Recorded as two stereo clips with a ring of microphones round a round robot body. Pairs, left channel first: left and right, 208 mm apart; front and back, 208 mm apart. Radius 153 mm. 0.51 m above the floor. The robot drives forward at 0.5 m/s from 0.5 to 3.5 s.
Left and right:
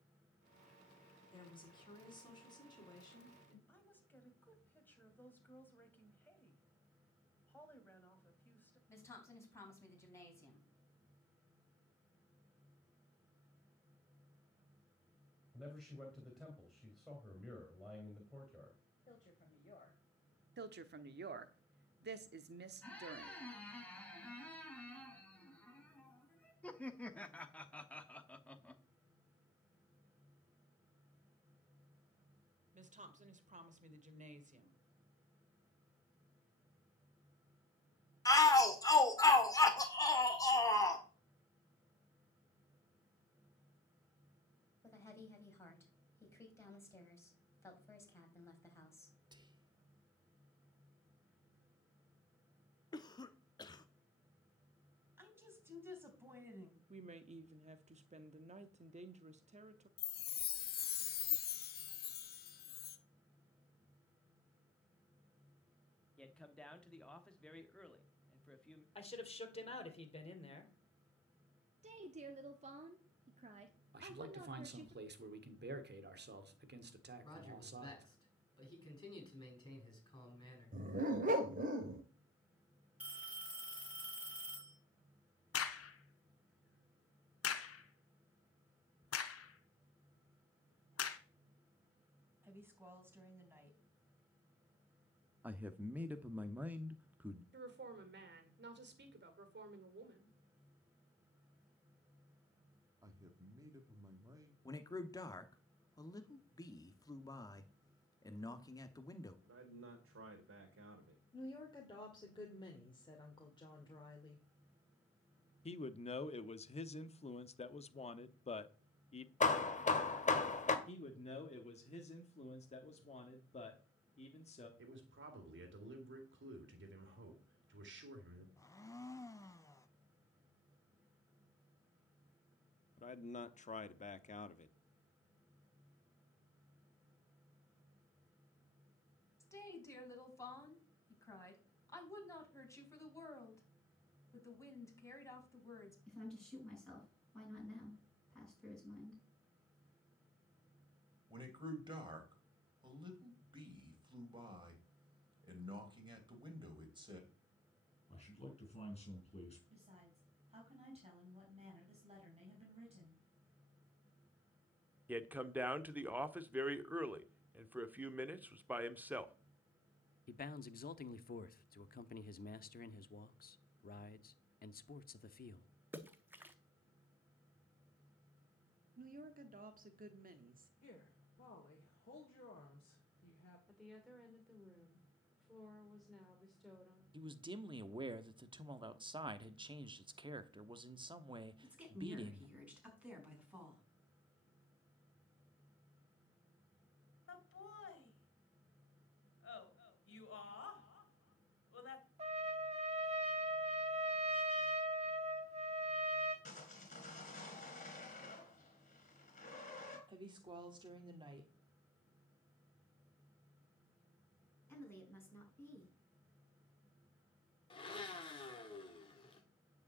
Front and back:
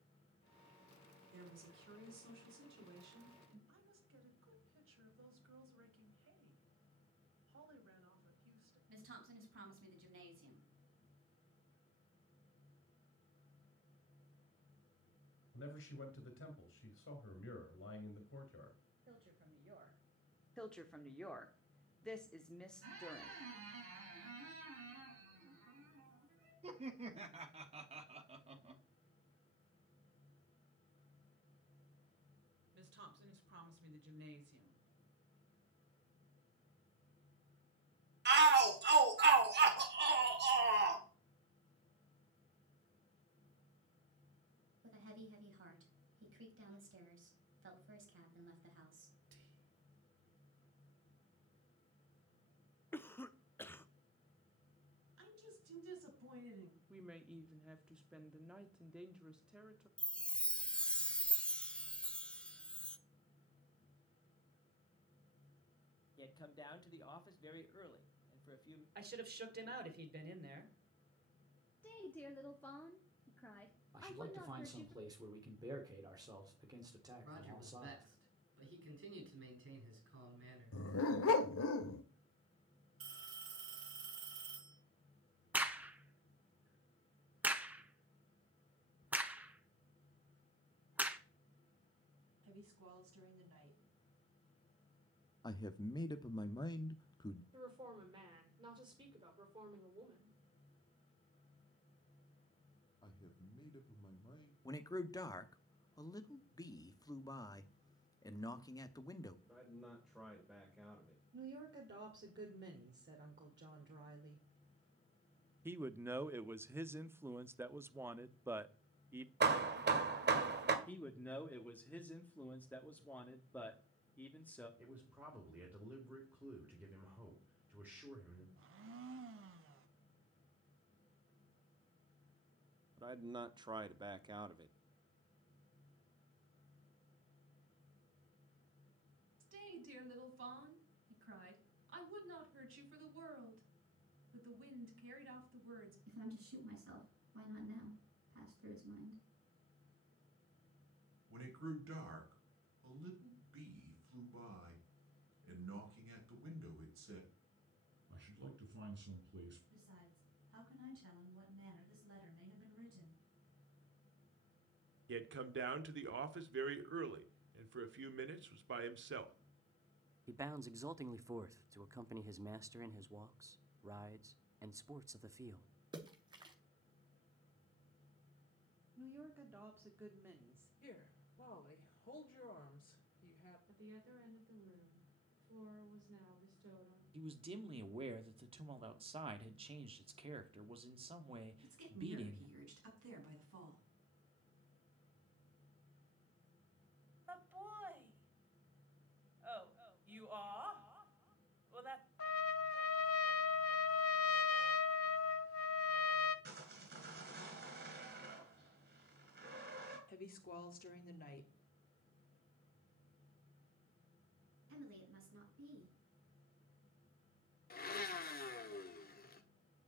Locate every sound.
1.3 s a woman speaking: 155° left, 4.5 m; by 3.6 s 160° left, 5.5 m
3.7 s a woman speaking: 170° left, 3 m
8.9 s a woman speaking: 165° left, 5 m
15.5 s a man speaking: straight ahead, 2.5 m
19.1 s a woman speaking: 145° left, 2.5 m
20.6 s a woman speaking: 85° right, 1.0 m
22.8 s a squeak: 175° left, 3.5 m
26.6 s laughter: 170° left, 1.0 m
32.7 s a woman speaking: 140° right, 2 m
38.2 s a shout: 160° left, 2 m
44.8 s a woman speaking: 165° left, 4.5 m
49.3 s whispering: 160° right, 1.6 m
52.9 s a cough: 60° left, 0.7 m
55.2 s a woman speaking: 170° right, 3.5 m
56.9 s a woman speaking: 95° right, 0.9 m
60.0 s a chime: 85° left, 0.9 m
66.2 s a man speaking: 10° left, 1.1 m
69.0 s a man speaking: 150° left, 2.5 m
71.8 s a woman speaking: 75° right, 1.2 m
73.9 s a man speaking: 110° right, 1.7 m
77.2 s a man speaking: 160° left, 7 m
80.7 s a dog barking: 30° right, 0.8 m
83.0 s a phone ringing: 175° right, 6.5 m
85.5 s a crack: 95° left, 1.4 m
92.4 s a woman speaking: 170° right, 4 m
95.4 s a man speaking: 25° right, 0.7 m
97.5 s a woman speaking: 110° right, 2.5 m
103.0 s a man speaking: 35° right, 1.3 m
104.7 s a man speaking: 45° left, 0.9 m
109.5 s a man speaking: 90° right, 1.7 m
111.3 s a woman speaking: 155° left, 2.5 m
115.7 s a man speaking: 110° left, 0.8 m
119.4 s hammering: 145° left, 1.6 m
120.9 s a man speaking: 75° left, 1.4 m
124.8 s a man speaking: 100° right, 2 m
128.6 s a blender: 165° left, 0.8 m
133.0 s a man speaking: 120° left, 0.9 m
139.4 s a woman speaking: 165° left, 4.5 m
146.1 s a woman speaking: 175° left, 6.5 m
151.3 s a man speaking: 155° right, 3 m
158.1 s a man speaking: 150° left, 5 m
159.7 s a woman speaking: 150° right, 4 m
165.1 s a man speaking: 170° right, 1.1 m
170.3 s a man speaking: 110° left, 0.9 m
175.9 s a splash: 155° right, 1.2 m
179.0 s a woman speaking: 105° right, 1.2 m
180.8 s a woman speaking: 40° left, 2.5 m
183.7 s a woman speaking: straight behind, 2.5 m
187.1 s a man speaking: 140° right, 1.0 m
191.6 s a woman speaking: 175° right, 5.5 m
197.3 s laughter: 100° left, 2.5 m
202.2 s a trumpet: 25° right, 0.9 m
206.4 s sawing: 145° left, 4 m
210.1 s a woman speaking: 25° right, 1.5 m
214.7 s a woman speaking: 170° left, 5.5 m
217.7 s a blender: 25° left, 1.3 m